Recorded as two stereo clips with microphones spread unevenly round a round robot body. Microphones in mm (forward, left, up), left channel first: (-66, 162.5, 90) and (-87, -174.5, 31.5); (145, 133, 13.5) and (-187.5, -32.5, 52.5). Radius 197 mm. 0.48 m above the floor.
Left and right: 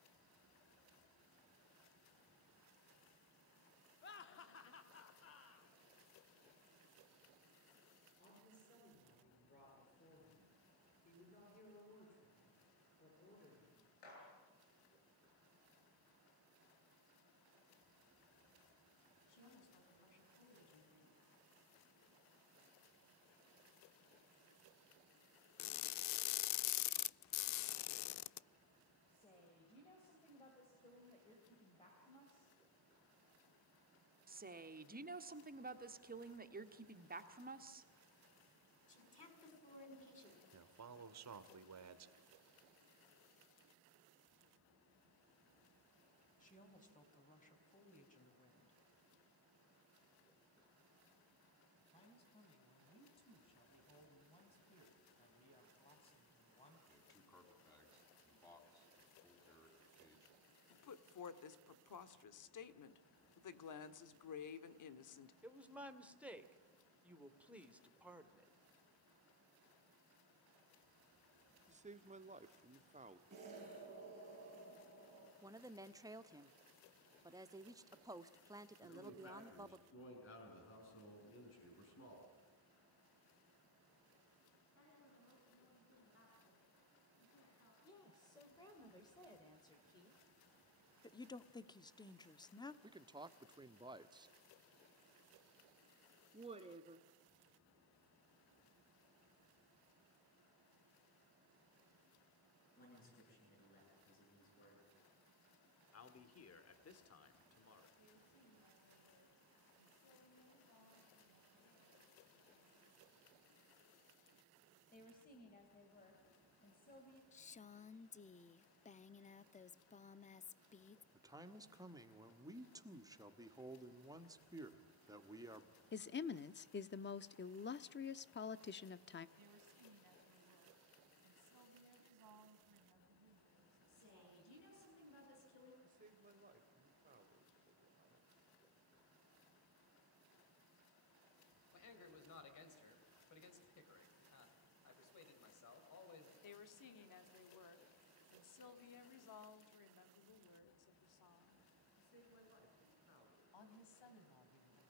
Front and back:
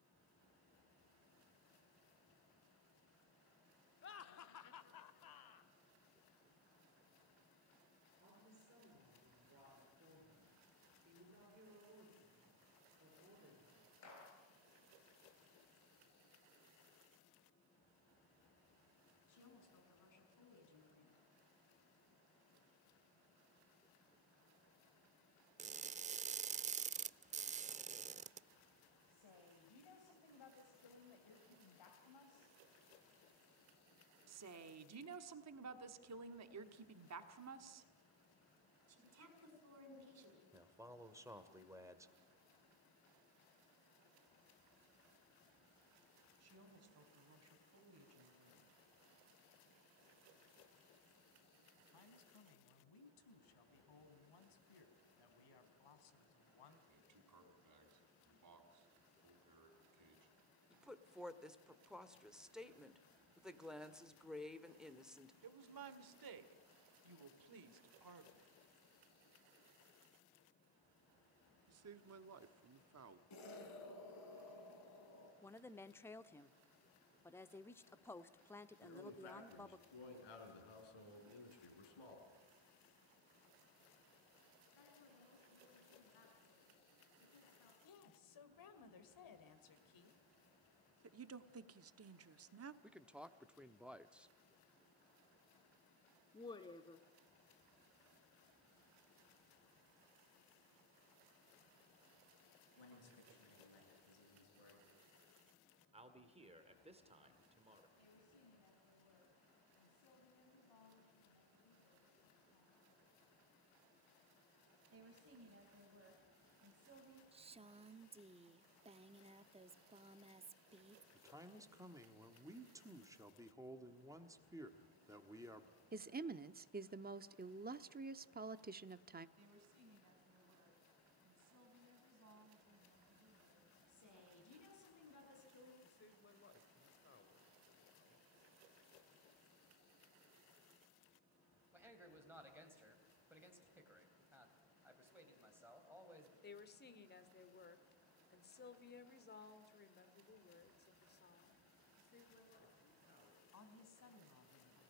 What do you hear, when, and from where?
4.0 s laughter: 35° left, 1.0 m; by 5.7 s 30° left, 2.5 m
8.2 s a woman speaking: 145° left, 10 m
14.0 s a gunshot: 70° left, 7.5 m
19.3 s a woman speaking: 65° left, 6.5 m
25.6 s crushing: 135° left, 0.5 m
29.1 s a woman speaking: 10° left, 3 m
34.3 s a woman speaking: 125° right, 1.6 m
38.9 s a woman speaking: 155° left, 6.5 m
40.5 s a man speaking: 70° right, 1.4 m
46.4 s a woman speaking: 155° left, 4 m
51.8 s a man speaking: 10° left, 3.5 m
56.9 s a man speaking: 170° left, 4.5 m
60.7 s a woman speaking: 115° left, 1.5 m
65.4 s a woman speaking: 175° right, 2.0 m
71.7 s a man speaking: 130° right, 1.1 m
73.3 s an explosion: 20° right, 3 m
75.4 s a woman speaking: 40° right, 0.7 m
78.8 s a man speaking: 30° left, 6.5 m
84.8 s a woman speaking: 30° left, 5 m
87.8 s a woman speaking: 5° left, 1.9 m
91.0 s a woman speaking: 170° left, 1.0 m
92.8 s a man speaking: 55° right, 0.7 m
96.3 s a woman speaking: 40° right, 0.8 m
102.8 s a man speaking: 20° left, 8.5 m
105.9 s a man speaking: 130° left, 1.9 m
108.0 s a woman speaking: 40° left, 4.5 m
114.9 s a woman speaking: 155° left, 3.5 m
117.3 s a woman speaking: 145° left, 0.7 m
121.1 s a man speaking: 70° right, 1.4 m
125.9 s a woman speaking: 145° left, 0.8 m
129.4 s a woman speaking: 100° right, 4 m
133.9 s a woman speaking: 65° left, 9 m
135.8 s a man speaking: 30° right, 1.8 m
141.7 s a man speaking: 120° left, 3.5 m
146.4 s a woman speaking: 75° left, 2.0 m
152.0 s a man speaking: 90° left, 7 m
153.5 s a woman speaking: 70° left, 3.5 m